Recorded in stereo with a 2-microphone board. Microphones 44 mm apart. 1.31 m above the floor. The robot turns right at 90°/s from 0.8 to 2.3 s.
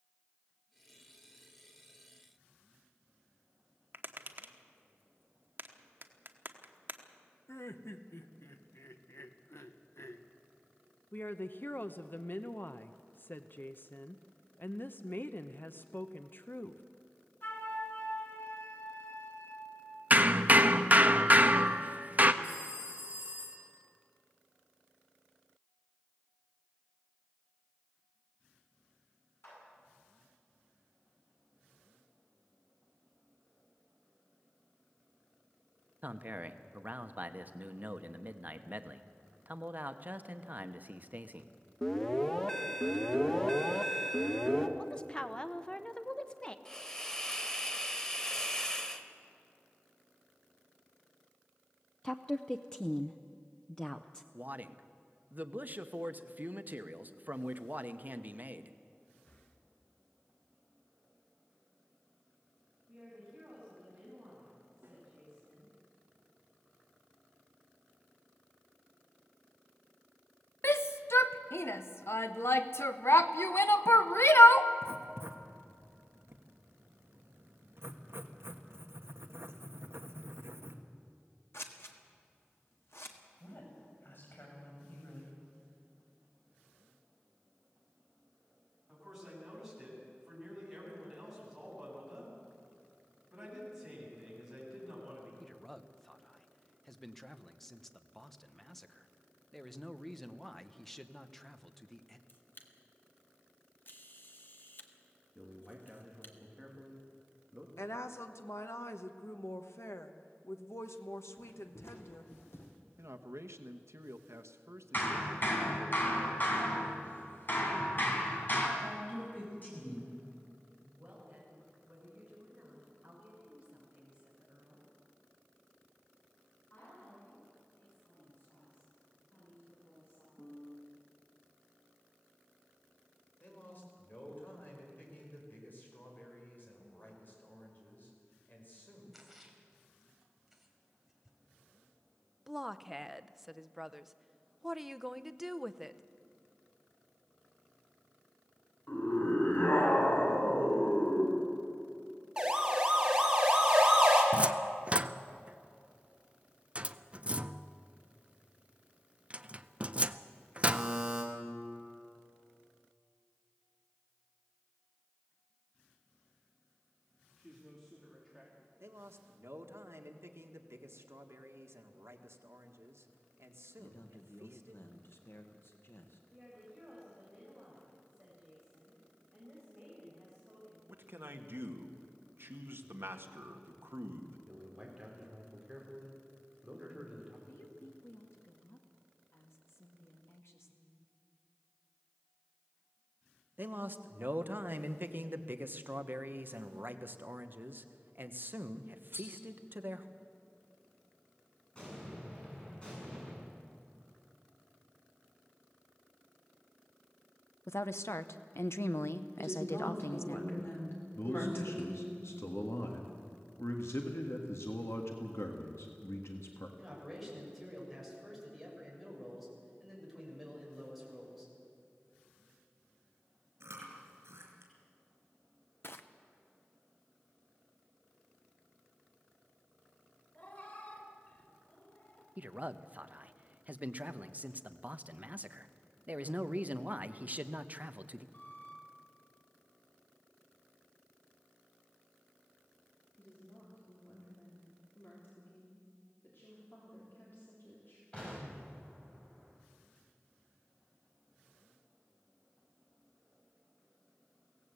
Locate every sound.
3.9 s tapping: 50° right (ahead or behind), 1.1 m
7.5 s laughter: 75° left (ahead or behind), 1.2 m
11.1 s a woman speaking: 45° left (ahead or behind), 0.6 m
17.4 s a flute: 55° left (ahead or behind), 4 m
20.1 s hammering: 35° right (ahead or behind), 0.8 m
22.4 s a phone ringing: 40° right (ahead or behind), 4.5 m
29.4 s a clap: 70° left (ahead or behind), 10 m
36.0 s a man speaking: 40° right (ahead or behind), 1.0 m
41.8 s an alarm: 15° left (ahead or behind), 1.3 m
44.8 s a woman speaking: 20° left (ahead or behind), 0.9 m
46.6 s a hiss: 15° left (ahead or behind), 1.4 m
52.0 s a woman speaking: 20° left (ahead or behind), 0.6 m
54.3 s a man speaking: 40° right (ahead or behind), 0.9 m
59.3 s breathing: 35° left (ahead or behind), 1.3 m
62.9 s a woman speaking: 10° right (ahead or behind), 7.5 m
64.8 s a snare drum: 45° right (ahead or behind), 3.5 m
70.6 s a shout: 70° left (ahead or behind), 1.0 m
74.8 s writing: 65° right (ahead or behind), 1.2 m
81.5 s scissors: 70° left (ahead or behind), 1.6 m
83.4 s a woman speaking: 60° left (ahead or behind), 7.5 m
88.9 s a man speaking: 5° right (ahead or behind), 8.5 m
95.4 s a man speaking: 5° left (ahead or behind), 1.0 m
102.3 s a camera shutter: 50° left (ahead or behind), 1.6 m
105.3 s a man speaking: 5° right (ahead or behind), 2.5 m
107.8 s a woman speaking: 85° left, 1.2 m
111.4 s footsteps: 70° left (ahead or behind), 4 m; by 112.7 s 60° left (ahead or behind), 2.5 m
113.0 s a man speaking: 85° right, 1.2 m
114.9 s hammering: 45° left (ahead or behind), 3.5 m
118.8 s a woman speaking: 40° left (ahead or behind), 9.5 m
121.0 s a woman speaking: 20° right (ahead or behind), 7.5 m
126.7 s a woman speaking: 80° left, 10 m
130.4 s a piano: 45° left (ahead or behind), 2 m
133.4 s a man speaking: 45° left (ahead or behind), 5.5 m
139.1 s a splash: centre (ahead or behind), 3 m
142.5 s a woman speaking: 10° right (ahead or behind), 0.6 m
148.9 s a scream: 55° left (ahead or behind), 6 m
152.4 s a siren: 15° right (ahead or behind), 2 m
154.3 s a cupboard door: 25° right (ahead or behind), 0.5 m
160.7 s a buzzer: 15° right (ahead or behind), 5 m
167.4 s a man speaking: 5° left (ahead or behind), 2.5 m
168.8 s a man speaking: 80° right, 1.7 m
173.8 s a man speaking: 60° left (ahead or behind), 1.6 m
176.3 s a woman speaking: centre (ahead or behind), 5.5 m
180.9 s a man speaking: 55° right (ahead or behind), 1.8 m
184.5 s a man speaking: 15° right (ahead or behind), 5 m
187.5 s a woman speaking: 75° left (ahead or behind), 1.8 m
193.6 s a man speaking: 45° right (ahead or behind), 1.1 m
199.1 s cutlery clinking: 50° right (ahead or behind), 3 m
201.8 s an explosion: 25° left (ahead or behind), 7.5 m
207.7 s a woman speaking: 80° left, 0.8 m
209.4 s a woman speaking: 65° left (ahead or behind), 4 m
211.2 s a man speaking: 85° left, 1.7 m
216.8 s a man speaking: centre (ahead or behind), 7 m
223.6 s chewing: 75° right (ahead or behind), 4 m
225.8 s crushing: 60° left (ahead or behind), 0.9 m
230.3 s a cat meowing: 45° left (ahead or behind), 3 m
232.4 s a man speaking: 35° right (ahead or behind), 0.8 m
238.3 s a squeak: 45° left (ahead or behind), 4.5 m
243.2 s a woman speaking: 55° left (ahead or behind), 3.5 m
248.1 s an explosion: 25° left (ahead or behind), 7.5 m